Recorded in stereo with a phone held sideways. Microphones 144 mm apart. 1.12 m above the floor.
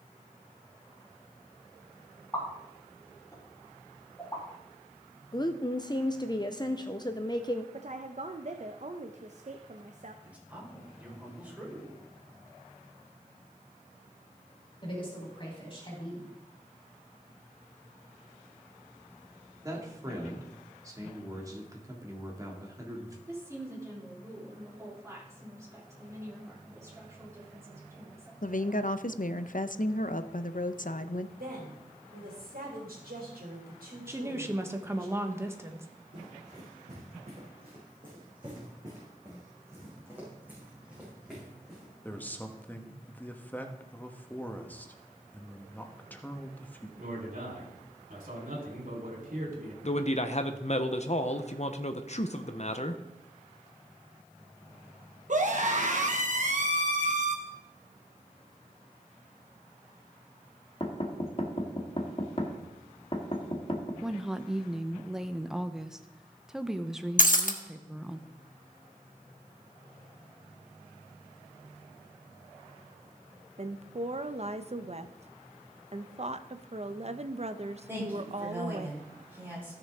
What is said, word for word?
Gluten seems to be essential to the making. But I have gone thither only to escape from myself. Ah, your Uncle Scrooge. The biggest little crayfish had eaten. That friend, saying the words that the company were about a hundred. This seems a general rule in the whole class in respect to the many remarkable structural differences between the sexes. Levine got off his mare and, fastening her up by the roadside, went. Then, with a savage gesture at the two. She knew she must have come a long distance. There was something of the effect of a forest in the nocturnal diffusion. Nor did I. I saw nothing but what appeared to be. Though indeed I haven't meddled at all, if you want to know the truth of the matter. One hot evening, late in August, Toby was reading the newspaper on. And poor Eliza wept, and thought of her eleven brothers Thank who were all away.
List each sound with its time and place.
2.3 s a pop: 20° left (ahead or behind), 4 m
5.3 s a woman speaking: 30° left (ahead or behind), 0.6 m
7.7 s a woman speaking: 50° right (ahead or behind), 0.6 m
10.2 s a man speaking: 10° right (ahead or behind), 4.5 m
14.8 s a woman speaking: 35° left (ahead or behind), 4 m
19.6 s a man speaking: 25° right (ahead or behind), 2 m
23.3 s a woman speaking: 20° right (ahead or behind), 3.5 m
28.4 s a woman speaking: 65° left (ahead or behind), 0.6 m
31.4 s a woman speaking: 85° right, 3.5 m
34.1 s a woman speaking: 15° right (ahead or behind), 1.2 m
36.1 s running footsteps: 55° right (ahead or behind), 5 m; by 41.9 s centre (ahead or behind), 6 m
42.0 s a man speaking: 10° left (ahead or behind), 1.1 m
47.0 s a man speaking: 70° right (ahead or behind), 4 m
49.8 s a man speaking: 50° left (ahead or behind), 0.7 m
55.3 s a scream: 55° right (ahead or behind), 1.3 m
60.8 s knocking: 40° left (ahead or behind), 1.4 m
64.0 s a woman speaking: 5° right (ahead or behind), 0.6 m
67.2 s breaking glass: 60° left (ahead or behind), 1.0 m
73.6 s a woman speaking: 45° right (ahead or behind), 0.6 m
77.9 s a woman speaking: 15° right (ahead or behind), 6 m